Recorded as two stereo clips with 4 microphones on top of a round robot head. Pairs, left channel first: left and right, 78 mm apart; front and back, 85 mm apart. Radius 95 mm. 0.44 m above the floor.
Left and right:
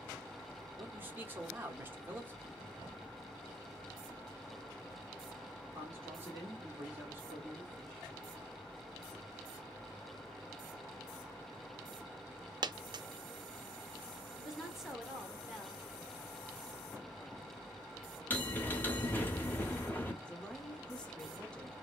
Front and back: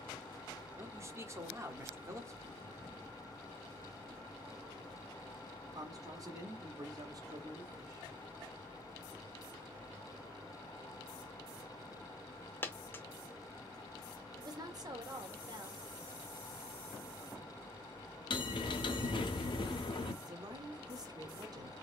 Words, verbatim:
Don't you speak so loud, Mister Phillips. Hans drops it in and brings out his full-blooded fish. It was not so at all with Belle. Delightful history legend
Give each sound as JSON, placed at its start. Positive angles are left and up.
{"t": 0.8, "sound": "a man speaking", "azimuth_deg": -140, "distance_m": 1.2}
{"t": 5.8, "sound": "a man speaking", "azimuth_deg": -145, "distance_m": 1.7}
{"t": 12.6, "sound": "a dropped coin", "azimuth_deg": -65, "distance_m": 0.6}
{"t": 14.4, "sound": "a woman speaking", "azimuth_deg": -175, "distance_m": 1.5}
{"t": 18.3, "sound": "a bell", "azimuth_deg": 25, "distance_m": 1.1}
{"t": 20.2, "sound": "a woman speaking", "azimuth_deg": 165, "distance_m": 1.0}